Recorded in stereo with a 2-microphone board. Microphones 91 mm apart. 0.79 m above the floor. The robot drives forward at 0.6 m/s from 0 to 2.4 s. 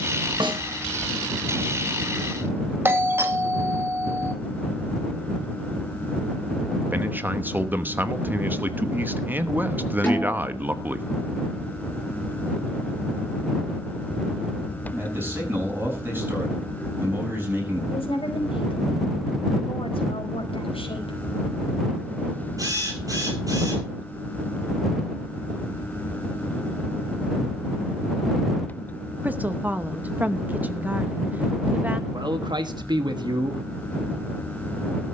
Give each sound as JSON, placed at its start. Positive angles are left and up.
{"t": 0.4, "sound": "a snare drum", "side_deg": -60, "distance_m": 2.5}
{"t": 2.9, "sound": "a doorbell", "side_deg": -25, "distance_m": 1.6}
{"t": 6.9, "sound": "a man speaking", "side_deg": -20, "distance_m": 1.0}
{"t": 10.0, "sound": "a snare drum", "side_deg": 15, "distance_m": 7.0}
{"t": 15.0, "sound": "a man speaking", "side_deg": -25, "distance_m": 7.5}
{"t": 17.9, "sound": "a woman speaking", "side_deg": 80, "distance_m": 4.5}
{"t": 22.6, "sound": "a drill", "side_deg": -40, "distance_m": 8.5}
{"t": 29.2, "sound": "a woman speaking", "side_deg": -20, "distance_m": 0.9}
{"t": 32.1, "sound": "a man speaking", "side_deg": -50, "distance_m": 1.3}